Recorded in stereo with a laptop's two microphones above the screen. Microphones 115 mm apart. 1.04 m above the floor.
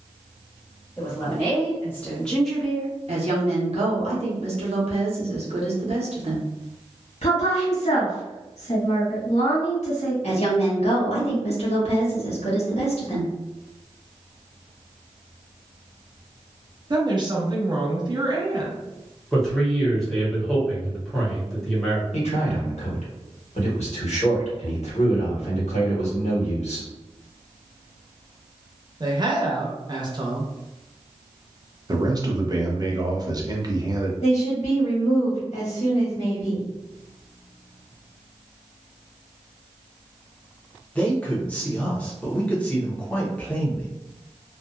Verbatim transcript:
There was lemonade and stone ginger beer. As young men go, I think Mister Lopez is as good as the best of them. Papa himself, said Margaret, longing to say, as young men go, I think Mister Lopez is as good as the best of them. Then there's something wrong with your aunt. For three years they had been hoping and praying that the American... He tried on the coat, but it was too short, and he threw it off and declared it was no use. They head out, asked Tom. The rest of the band made off as empty-handed. They should be removed as soon as may be. They couldn't see us, but we could see them quite plainly.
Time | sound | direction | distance
1.0 | a woman speaking | 20° left (ahead or behind) | 1.2 m
3.1 | a woman speaking | 65° right (ahead or behind) | 0.8 m
7.2 | a woman speaking | 80° left | 1.6 m
10.2 | a woman speaking | 65° left (ahead or behind) | 1.2 m
16.9 | a woman speaking | 40° right (ahead or behind) | 1.0 m
19.3 | a man speaking | 5° left (ahead or behind) | 0.9 m
22.1 | a man speaking | 80° left | 1.3 m
29.0 | a man speaking | 40° right (ahead or behind) | 0.8 m
31.9 | a man speaking | 35° right (ahead or behind) | 0.5 m
34.2 | a woman speaking | 80° left | 1.4 m
41.0 | a man speaking | 10° left (ahead or behind) | 0.7 m